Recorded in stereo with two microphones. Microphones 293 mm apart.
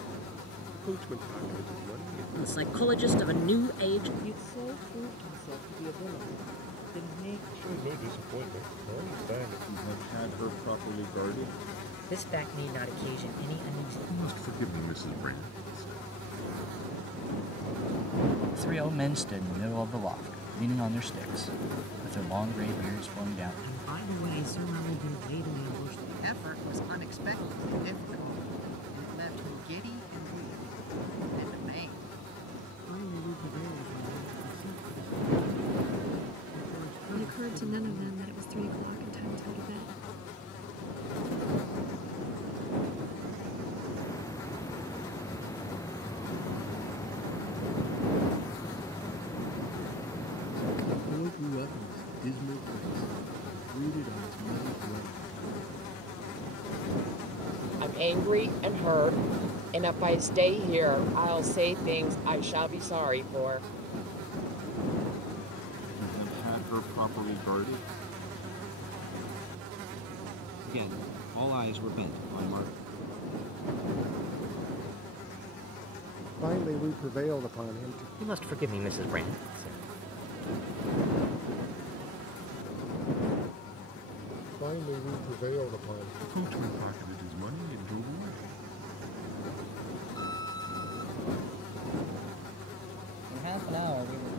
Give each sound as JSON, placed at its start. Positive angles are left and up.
{"t": 0.7, "sound": "a man speaking", "side_deg": 0}
{"t": 2.4, "sound": "a man speaking", "side_deg": 50}
{"t": 4.2, "sound": "a woman speaking", "side_deg": 20}
{"t": 7.5, "sound": "a man speaking", "side_deg": -30}
{"t": 9.7, "sound": "a man speaking", "side_deg": 45}
{"t": 12.1, "sound": "a man speaking", "side_deg": 35}
{"t": 14.1, "sound": "a man speaking", "side_deg": 60}
{"t": 18.5, "sound": "a man speaking", "side_deg": 0}
{"t": 23.6, "sound": "a man speaking", "side_deg": 70}
{"t": 26.1, "sound": "a woman speaking", "side_deg": -55}
{"t": 32.9, "sound": "a man speaking", "side_deg": 45}
{"t": 37.1, "sound": "a woman speaking", "side_deg": -30}
{"t": 44.0, "sound": "a hiss", "side_deg": 10}
{"t": 51.0, "sound": "a man speaking", "side_deg": 30}
{"t": 57.8, "sound": "a woman speaking", "side_deg": -25}
{"t": 66.0, "sound": "a man speaking", "side_deg": 85}
{"t": 70.7, "sound": "a man speaking", "side_deg": -80}
{"t": 76.4, "sound": "a man speaking", "side_deg": 0}
{"t": 78.2, "sound": "a man speaking", "side_deg": -5}
{"t": 84.6, "sound": "a man speaking", "side_deg": 25}
{"t": 86.2, "sound": "a man speaking", "side_deg": -55}
{"t": 90.2, "sound": "a violin", "side_deg": 15}
{"t": 93.3, "sound": "a man speaking", "side_deg": -25}